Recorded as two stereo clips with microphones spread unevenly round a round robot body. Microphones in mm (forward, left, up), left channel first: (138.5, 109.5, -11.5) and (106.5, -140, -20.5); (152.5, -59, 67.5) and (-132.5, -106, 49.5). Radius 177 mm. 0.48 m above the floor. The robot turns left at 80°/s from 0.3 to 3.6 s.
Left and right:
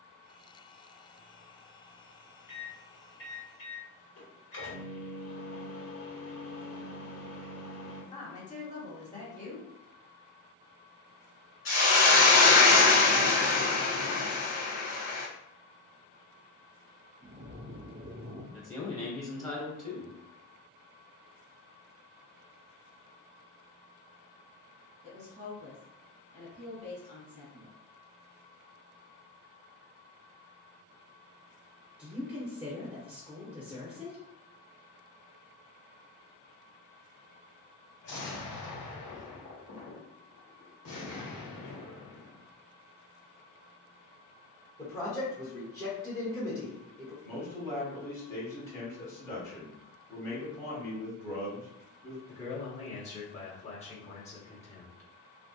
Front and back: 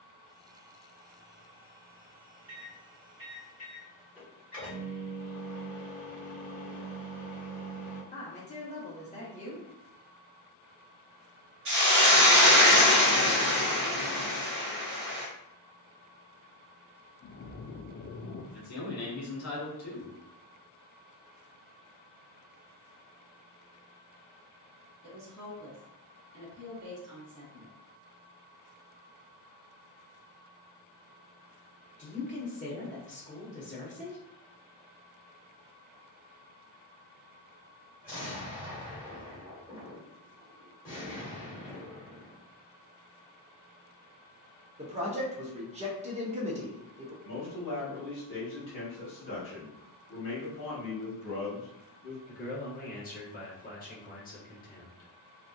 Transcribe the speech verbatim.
Ah, my dear Lovell, is that you? It's the only name he's entitled to. It was hopeless. An appeal based on sentiment. Do you consider that the school deserves it? The project was rejected in committee. It w- Most elaborately staged attempts at seduction were made upon me with drugs, with The girl only answered by a flashing glance of contempt.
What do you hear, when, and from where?
2.5 s a microwave: 170° right, 1.5 m; by 8.0 s 100° left, 1.5 m
8.1 s a woman speaking: 55° left, 1.2 m
11.7 s a hiss: 135° left, 0.8 m
17.2 s a splash: 40° right, 0.5 m
18.5 s a man speaking: 5° left, 1.7 m
25.0 s a woman speaking: 165° right, 1.4 m
32.0 s a woman speaking: 25° right, 1.2 m
38.0 s an explosion: 90° left, 1.8 m
44.8 s a man speaking: 160° left, 1.0 m
47.2 s a man speaking: 5° left, 1.5 m
52.3 s a man speaking: 45° left, 1.3 m